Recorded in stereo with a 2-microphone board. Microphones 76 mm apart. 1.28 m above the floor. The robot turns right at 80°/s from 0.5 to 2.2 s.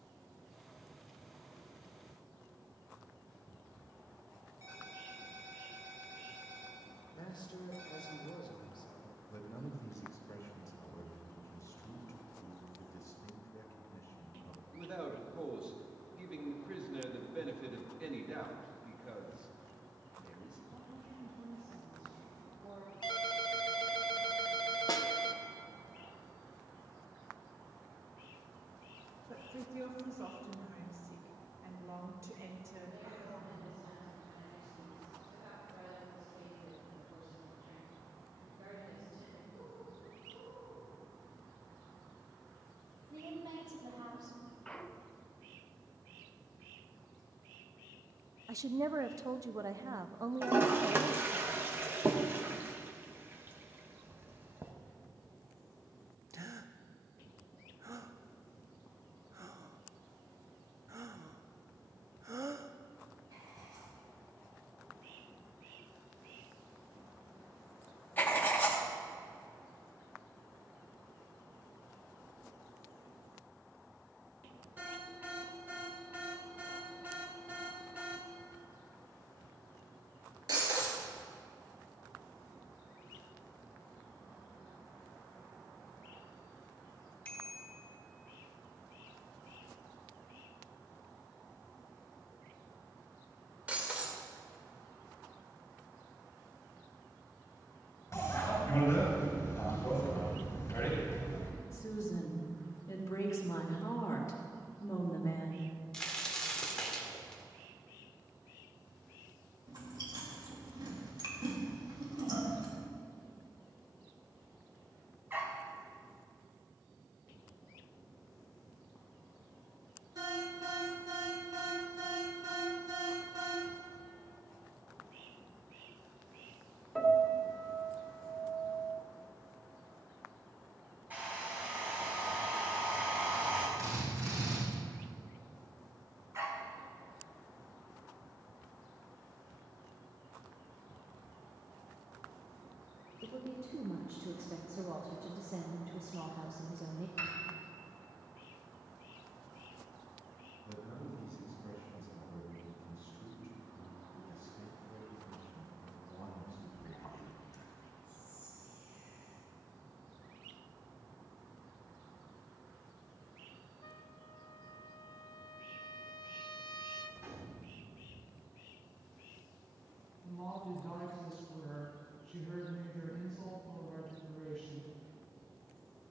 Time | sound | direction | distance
4.6 | a ringtone | 40° right (ahead or behind) | 6 m
7.1 | a man speaking | 75° left (ahead or behind) | 1.7 m
9.3 | a man speaking | 45° left (ahead or behind) | 1.8 m
14.7 | a man speaking | 15° right (ahead or behind) | 1.8 m
20.7 | a woman speaking | 45° right (ahead or behind) | 1.8 m
23.0 | a ringtone | 75° left (ahead or behind) | 0.9 m
24.9 | a snare drum | 55° left (ahead or behind) | 0.7 m
29.3 | a woman speaking | 35° right (ahead or behind) | 2 m
32.9 | a woman speaking | 80° right | 3.5 m
39.5 | a bird | 30° right (ahead or behind) | 6 m
43.1 | a woman speaking | 65° right (ahead or behind) | 3.5 m
44.6 | a clunk | 10° left (ahead or behind) | 0.6 m
48.5 | a woman speaking | 45° right (ahead or behind) | 0.5 m
50.4 | a toilet flushing | 30° right (ahead or behind) | 1.1 m
56.3 | a gasp | 40° right (ahead or behind) | 0.5 m
63.3 | writing | 60° right (ahead or behind) | 5 m
68.2 | writing | 25° left (ahead or behind) | 1.4 m
74.8 | an alarm | 20° right (ahead or behind) | 2 m
80.5 | breaking glass | 60° right (ahead or behind) | 3.5 m
87.2 | a bicycle bell | 20° left (ahead or behind) | 2.5 m
93.7 | breaking glass | 20° right (ahead or behind) | 2 m
98.1 | a bicycle bell | 35° left (ahead or behind) | 6 m
101.6 | a woman speaking | 40° left (ahead or behind) | 3 m
105.9 | a crack | 5° left (ahead or behind) | 2.5 m
109.7 | chewing | 65° right (ahead or behind) | 3 m
115.3 | a dog barking | 25° right (ahead or behind) | 2 m
120.2 | an alarm | 55° right (ahead or behind) | 6 m
127.0 | a piano | 10° left (ahead or behind) | 3 m
131.1 | a hair dryer | 20° right (ahead or behind) | 4 m
133.8 | a drill | 45° right (ahead or behind) | 5.5 m
136.3 | a dog barking | 40° right (ahead or behind) | 2.0 m
143.2 | a woman speaking | 30° right (ahead or behind) | 1.4 m
147.2 | a piano | 25° left (ahead or behind) | 4.5 m
150.6 | a man speaking | 35° right (ahead or behind) | 6 m
156.6 | a splash | 55° left (ahead or behind) | 3 m
158.0 | whispering | 20° right (ahead or behind) | 4 m
163.8 | a trumpet | 70° left (ahead or behind) | 0.7 m
167.1 | a gunshot | 35° right (ahead or behind) | 1.0 m
170.2 | a woman speaking | 5° left (ahead or behind) | 4 m